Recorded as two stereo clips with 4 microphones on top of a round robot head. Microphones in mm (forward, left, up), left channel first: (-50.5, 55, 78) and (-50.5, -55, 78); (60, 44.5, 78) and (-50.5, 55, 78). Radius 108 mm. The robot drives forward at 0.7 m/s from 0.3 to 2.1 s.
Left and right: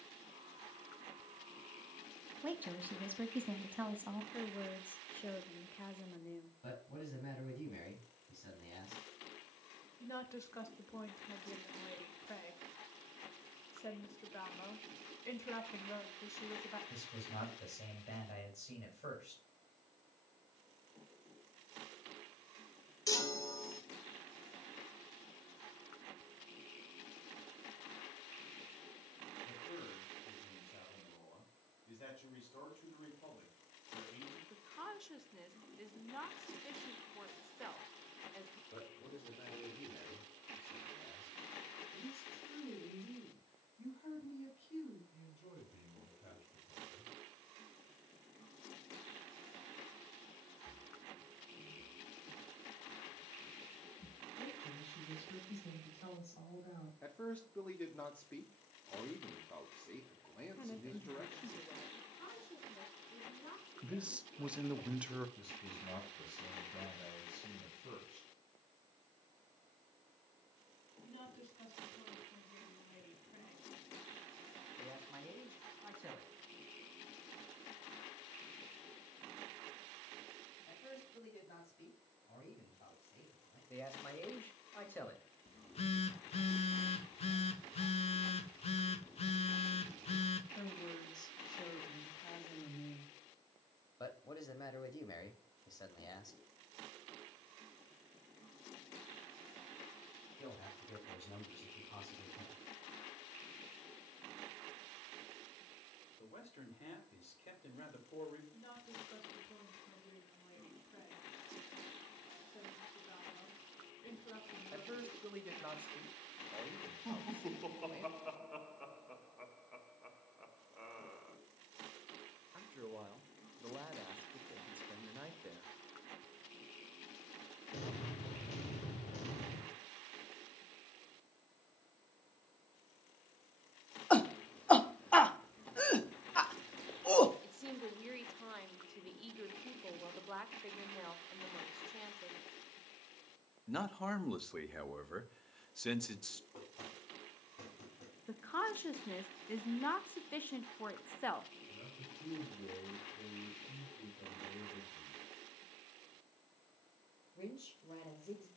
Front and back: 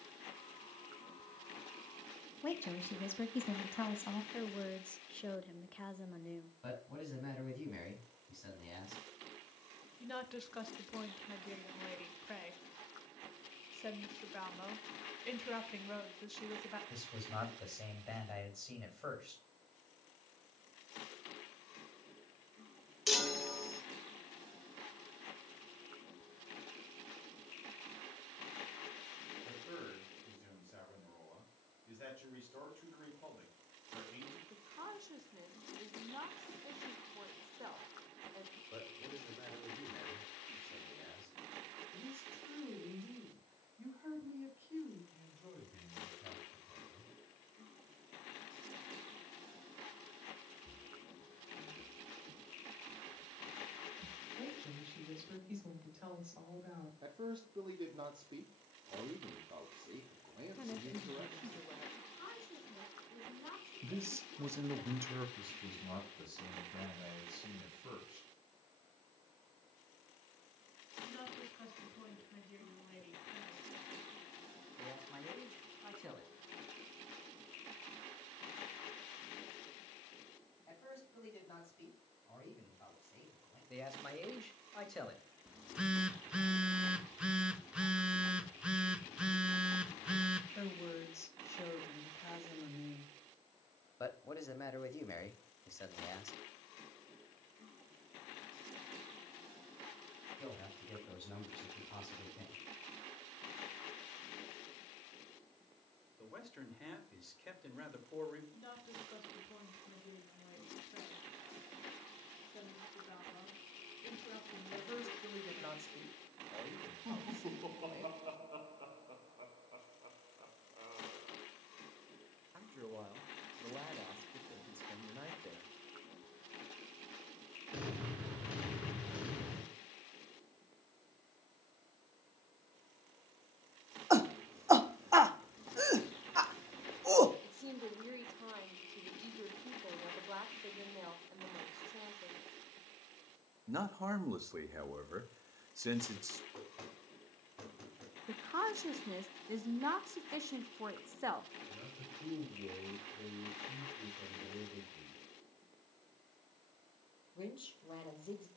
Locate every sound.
2.4 s a woman speaking: 40° right, 0.7 m
4.3 s a woman speaking: 55° left, 0.6 m
6.6 s a man speaking: 85° left, 3.5 m
10.0 s a woman speaking: 80° left, 1.0 m
16.9 s a man speaking: 80° left, 3.5 m
23.1 s a chime: 85° left, 0.9 m
29.4 s a man speaking: 65° left, 2.5 m
34.5 s a woman speaking: 175° right, 1.0 m
38.7 s a man speaking: 75° left, 2 m
41.9 s a woman speaking: 105° left, 2.5 m
45.1 s a man speaking: 80° left, 4 m
50.7 s footsteps: 5° right, 0.6 m; by 54.2 s 170° left, 1.7 m
54.4 s a woman speaking: 95° left, 3 m
57.0 s a man speaking: 160° left, 0.9 m
60.6 s a woman speaking: 60° left, 0.7 m
62.0 s a woman speaking: 50° left, 3 m
63.8 s a man speaking: 155° right, 0.7 m
65.4 s a man speaking: 50° left, 4.5 m
71.0 s a woman speaking: 75° left, 4 m
74.8 s a man speaking: 120° right, 1.3 m
80.7 s a man speaking: 65° left, 4 m
83.7 s a man speaking: 75° left, 1.2 m
85.5 s a phone buzzing: 95° left, 0.6 m
90.5 s a woman speaking: 50° left, 1.1 m
94.0 s a man speaking: 50° left, 0.9 m
100.4 s a man speaking: 75° left, 3.5 m
106.2 s a man speaking: 85° left, 1.8 m
108.5 s a woman speaking: 40° left, 1.6 m
114.7 s a man speaking: 155° right, 1.3 m
117.0 s laughter: 175° right, 1.3 m
122.5 s a man speaking: 145° right, 0.8 m
127.7 s an explosion: 95° left, 1.2 m
134.1 s a shout: 155° left, 0.6 m
137.4 s a woman speaking: 175° right, 1.0 m
143.7 s a man speaking: 170° left, 0.7 m
146.5 s knocking: 90° left, 2.5 m
148.3 s a woman speaking: 150° left, 0.7 m
151.7 s a man speaking: 110° left, 2 m
157.3 s a woman speaking: 40° left, 2 m